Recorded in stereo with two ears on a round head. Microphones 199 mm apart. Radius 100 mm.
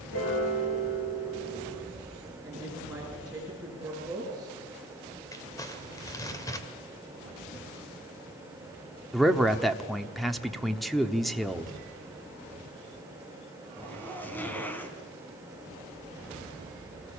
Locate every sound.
0.1 s a piano: 60° left (ahead or behind), 7 m
2.4 s a woman speaking: 5° right (ahead or behind), 7.5 m
5.3 s crumpling: 15° left (ahead or behind), 2 m
9.1 s a man speaking: centre (ahead or behind), 1.1 m
13.8 s a zipper: 10° left (ahead or behind), 2 m